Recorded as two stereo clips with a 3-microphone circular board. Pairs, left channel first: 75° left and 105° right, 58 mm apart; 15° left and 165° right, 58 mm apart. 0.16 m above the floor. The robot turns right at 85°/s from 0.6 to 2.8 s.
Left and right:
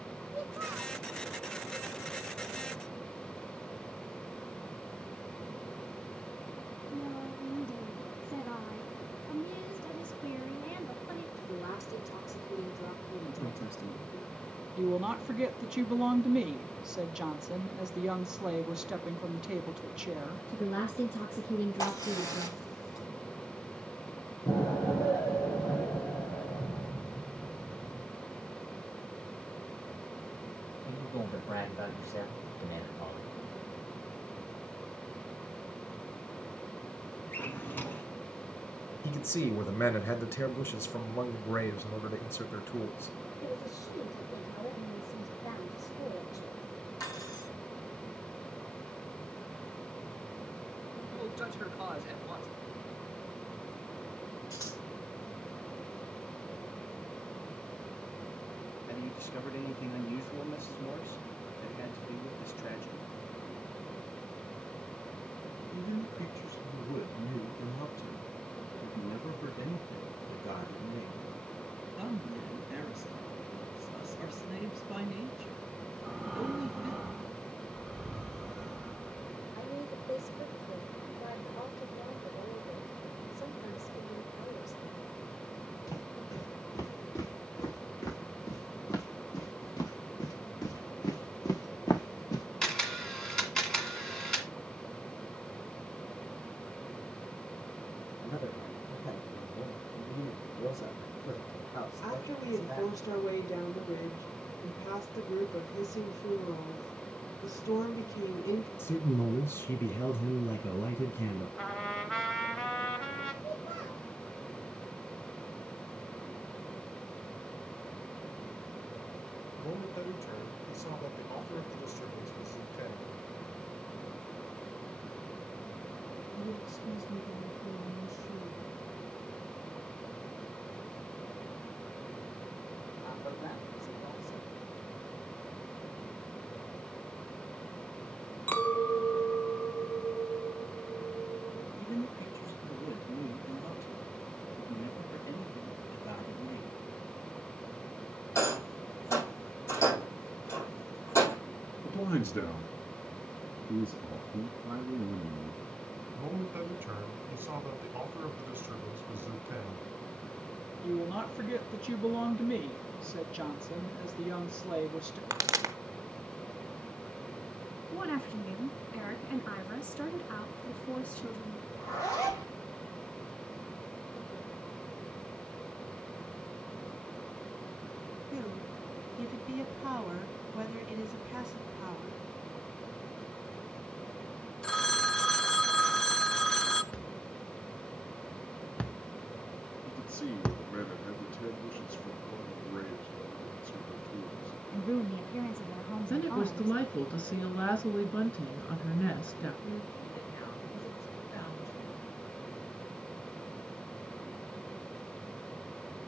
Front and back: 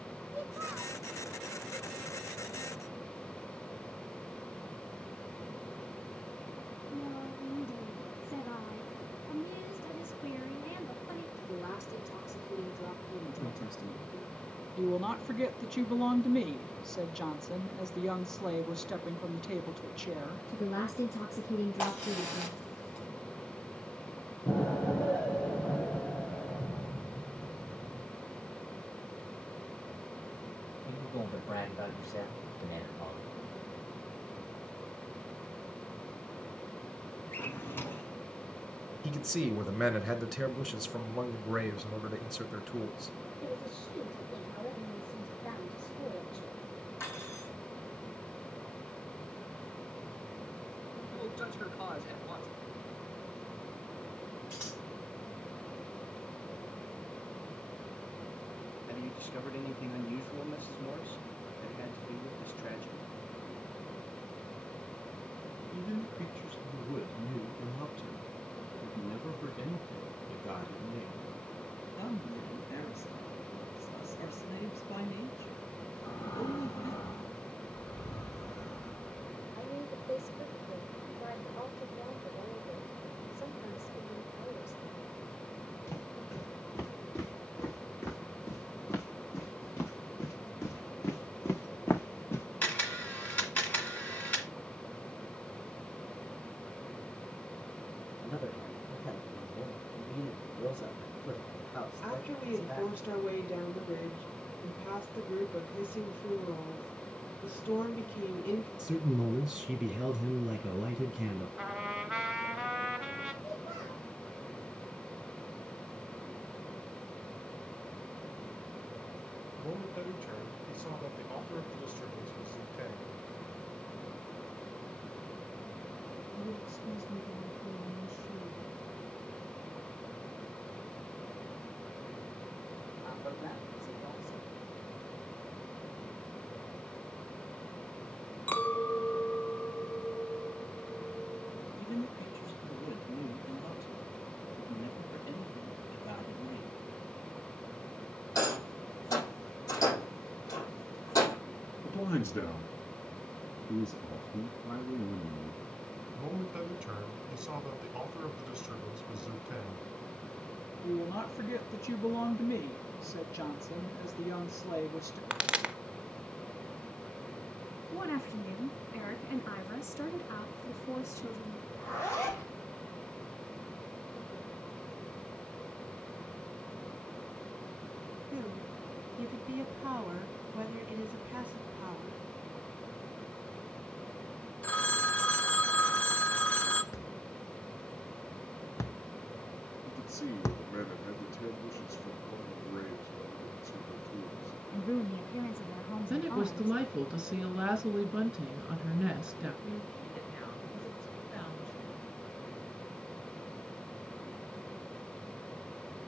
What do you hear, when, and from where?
0.3 s a child speaking: 130° right, 1.0 m; by 1.0 s 100° right, 1.0 m
6.9 s a woman speaking: 20° left, 1.2 m
11.4 s a woman speaking: 60° left, 6 m
13.3 s a man speaking: 40° left, 4.5 m
14.8 s a woman speaking: 50° right, 1.0 m
20.5 s a woman speaking: 35° left, 2.5 m
21.8 s a crack: 80° left, 6 m
24.4 s an explosion: 75° left, 5.5 m
30.9 s a man speaking: 45° left, 5 m
37.3 s a drawer: 40° left, 0.9 m
39.0 s a man speaking: 100° left, 1.5 m
43.4 s a woman speaking: 90° left, 5 m
47.0 s cutlery clinking: 65° left, 3.5 m
51.1 s a man speaking: 35° right, 1.5 m
54.5 s scissors: 70° left, 7.5 m
58.9 s a man speaking: 60° left, 1.2 m
65.7 s a man speaking: 85° left, 5 m
72.0 s a woman speaking: 15° right, 3 m
75.9 s breathing: 15° right, 3 m
79.5 s a woman speaking: 65° left, 8 m
85.9 s footsteps: 60° left, 7 m; by 92.5 s 65° left, 1.5 m
92.6 s a camera shutter: 5° left, 1.9 m
98.2 s a man speaking: 85° left, 5.5 m
102.0 s a woman speaking: 75° left, 4 m
108.8 s a man speaking: 105° left, 2.0 m
111.6 s a trumpet: 120° left, 1.7 m
113.4 s a child speaking: 55° left, 3 m
119.6 s a man speaking: 85° left, 2 m
126.3 s a woman speaking: 80° left, 7 m
133.0 s a man speaking: 65° left, 7.5 m
138.5 s a clink: 45° left, 0.8 m
141.8 s a man speaking: 45° left, 4 m
148.3 s a rattle: 35° left, 3.5 m
151.8 s a man speaking: 45° left, 2 m
153.7 s a man speaking: 50° right, 1.5 m
156.2 s a man speaking: 100° right, 1.2 m
160.8 s a woman speaking: 5° left, 2 m
165.3 s a pop: 95° right, 0.8 m
167.9 s a woman speaking: 15° left, 2.0 m
171.7 s a zipper: 65° left, 3.5 m
178.3 s a woman speaking: 160° right, 1.3 m
184.6 s a phone ringing: 15° left, 0.7 m
186.9 s a thud: 5° left, 0.7 m
189.8 s a man speaking: 15° left, 2.5 m
194.7 s a woman speaking: 25° left, 1.1 m
196.1 s a woman speaking: 120° left, 1.8 m
199.6 s a woman speaking: 90° left, 2.0 m